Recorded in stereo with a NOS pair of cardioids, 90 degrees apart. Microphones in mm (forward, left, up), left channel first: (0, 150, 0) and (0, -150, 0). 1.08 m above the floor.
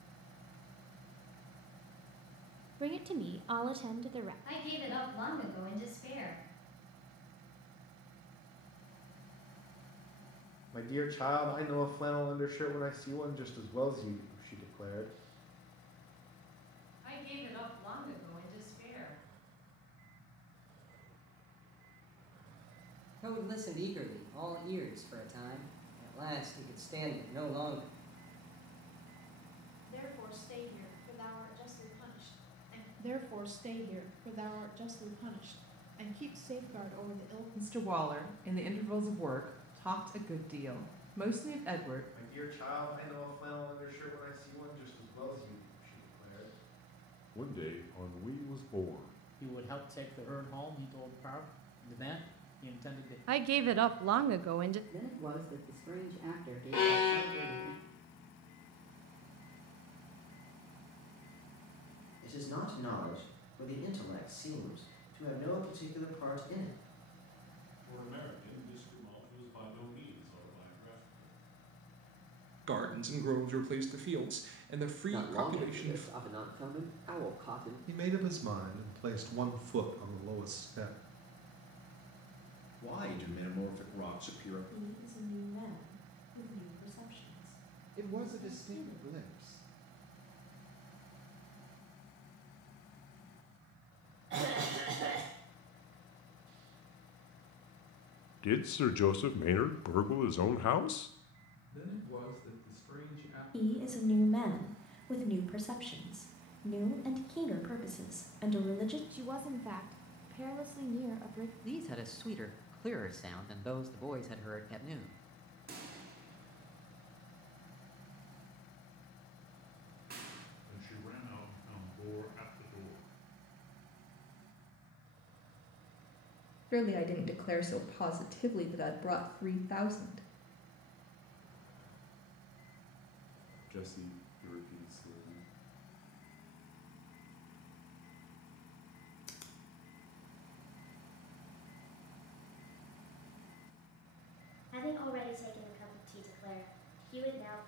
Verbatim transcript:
Bring it to me. I'll attend to the rest. I gave it up long ago in despair. My dear child, I know a flannel undershirt when I see one just as well as you do, she declared. I gave it up long ago in despair. Toad listened eagerly, all ears for a time. At last he could stand it no longer. Therefore stay here, for thou art justly punished. And therefore stay here, for thou art justly punished. And keep safeguard over the ill. Mister Waller, in the intervals of work, talked a good deal, mostly of Edward. My dear child, I know a flannel undershirt when I see one just as well as you, she declared. One day, Henri was born. He would help take the herd home, he told Park. The man, he intended to... I gave it up long ago and... Then it was that the strange actor gave up so It is not knowledge, but the intellect seems to have no particular part in it. For American, this tumult was by no means autobiographical. Gardens and groves replaced the fields, and the free not population of Avenant coming, owl cotton. He made up his mind and placed one foot on the lowest step. Why do metamorphic rocks appear? He is a new man with new perceptions. It was a distinct glimpse. Did Sir Joseph Maynard burgle his own house? Then it was that the strange... He is a new man, with new perceptions, new and keener purposes, and a religion... She was, in fact, perilously near a brick... These had a sweeter, clearer sound than those the boys had heard at noon. And she ran out and found Boar at the door. Surely I didn't declare so positively that I'd brought three thousand. Jessie, he repeated slowly. Having already taken a cup of tea to Claire, Hewitt now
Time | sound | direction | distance
2.8 | a woman speaking | 20° right | 0.6 m
4.5 | a woman speaking | 50° left | 3 m
10.7 | a man speaking | 10° left | 1.2 m
17.0 | a woman speaking | 65° left | 4 m
23.2 | a man speaking | 10° right | 1.6 m
29.9 | a woman speaking | 70° left | 4 m
33.0 | a woman speaking | 25° right | 1.3 m
37.5 | a woman speaking | 5° right | 1.1 m
42.1 | a man speaking | 60° left | 3.5 m
47.4 | a man speaking | 15° left | 1.0 m
49.4 | a man speaking | 10° left | 1.3 m
53.3 | a woman speaking | 55° right | 0.5 m
54.9 | a man speaking | 15° right | 2 m
56.7 | a violin | 60° left | 3 m
62.2 | a man speaking | 65° left | 3 m
67.9 | a man speaking | 65° left | 4 m
72.7 | a man speaking | 40° right | 1.1 m
75.1 | a man speaking | 15° right | 2 m
77.9 | a man speaking | 45° right | 1.2 m
82.8 | a man speaking | 35° left | 1.9 m
84.7 | a woman speaking | 60° left | 2.5 m
88.0 | a man speaking | 30° right | 0.8 m
94.3 | a cough | 40° right | 0.8 m
98.4 | a man speaking | 65° left | 0.6 m
101.7 | a man speaking | 45° left | 2.5 m
103.5 | a woman speaking | straight ahead | 1.6 m
109.1 | a woman speaking | 5° right | 1.1 m
111.6 | a man speaking | straight ahead | 0.8 m
115.7 | a pop | 30° right | 1.5 m
120.7 | a man speaking | 50° left | 2.5 m
126.7 | a woman speaking | 30° left | 1.1 m
133.7 | a man speaking | 55° left | 1.2 m
139.3 | a finger snap | 70° left | 0.9 m
144.7 | a woman speaking | 35° left | 2 m